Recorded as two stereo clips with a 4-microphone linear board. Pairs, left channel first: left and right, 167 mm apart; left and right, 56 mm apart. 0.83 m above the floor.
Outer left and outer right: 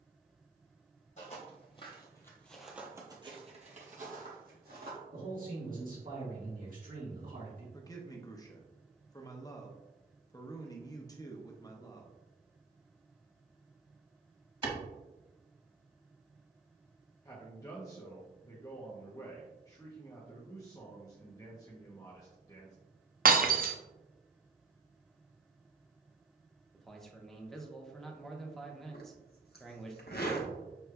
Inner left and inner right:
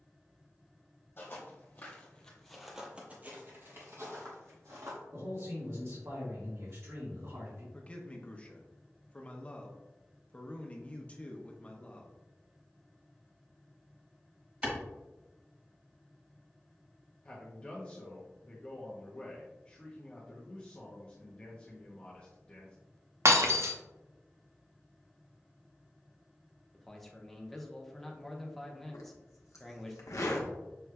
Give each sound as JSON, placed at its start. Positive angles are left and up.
{"t": 1.2, "sound": "footsteps", "side_deg": 45, "distance_m": 1.6}
{"t": 5.1, "sound": "a man speaking", "side_deg": -55, "distance_m": 1.8}
{"t": 7.7, "sound": "a man speaking", "side_deg": 20, "distance_m": 0.7}
{"t": 14.6, "sound": "a clap", "side_deg": -30, "distance_m": 1.2}
{"t": 17.2, "sound": "a man speaking", "side_deg": 20, "distance_m": 0.7}
{"t": 23.2, "sound": "breaking glass", "side_deg": -60, "distance_m": 0.5}
{"t": 26.7, "sound": "a man speaking", "side_deg": 0, "distance_m": 0.8}
{"t": 28.9, "sound": "a zipper", "side_deg": 70, "distance_m": 0.7}